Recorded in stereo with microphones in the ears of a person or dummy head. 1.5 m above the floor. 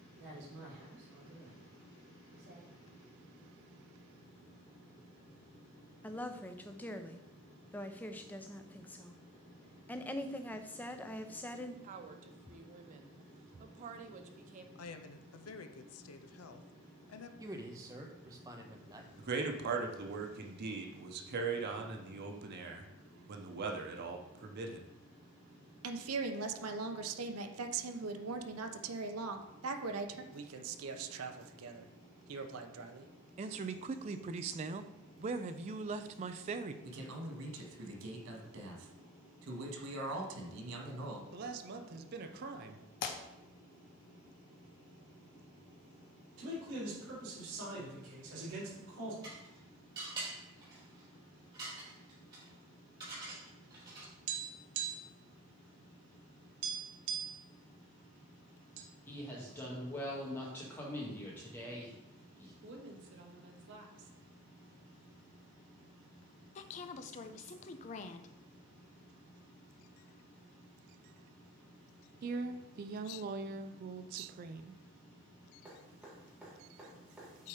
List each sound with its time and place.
0.2 s a woman speaking: 65° right (ahead or behind), 4.5 m
6.0 s a woman speaking: 10° left (ahead or behind), 0.6 m
11.8 s a woman speaking: 45° right (ahead or behind), 0.9 m
14.8 s a woman speaking: 80° left, 0.7 m
17.4 s a man speaking: 20° right (ahead or behind), 1.2 m
19.2 s a man speaking: 60° right (ahead or behind), 0.9 m
25.8 s a woman speaking: 80° right, 1.1 m
30.3 s a man speaking: 80° right, 1.0 m
33.4 s a man speaking: 40° right (ahead or behind), 0.6 m
36.8 s a man speaking: 80° right, 2 m
41.3 s a man speaking: 50° right (ahead or behind), 0.7 m
43.0 s tearing paper: 45° left (ahead or behind), 0.8 m
46.4 s a man speaking: 70° right (ahead or behind), 3.5 m
49.2 s dishes clattering: 20° right (ahead or behind), 3.5 m
54.3 s tapping: 65° right (ahead or behind), 1.7 m
59.1 s a woman speaking: 10° left (ahead or behind), 1.8 m
62.6 s a woman speaking: 65° right (ahead or behind), 1.9 m
66.5 s a woman speaking: 40° left (ahead or behind), 0.8 m
72.2 s a woman speaking: 50° right (ahead or behind), 0.5 m
75.7 s dripping: 10° right (ahead or behind), 3 m